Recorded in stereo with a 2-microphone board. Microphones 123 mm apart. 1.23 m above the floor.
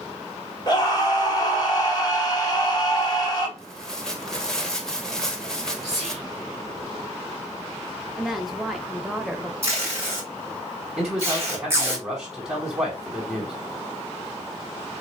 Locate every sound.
0.7 s a scream: 35° left (ahead or behind), 1.8 m
3.6 s tearing paper: 5° left (ahead or behind), 1.1 m
5.8 s whispering: centre (ahead or behind), 2 m
8.2 s a woman speaking: centre (ahead or behind), 1.0 m
9.6 s tape being pulled: 25° right (ahead or behind), 4 m
11.0 s a man speaking: 10° right (ahead or behind), 4 m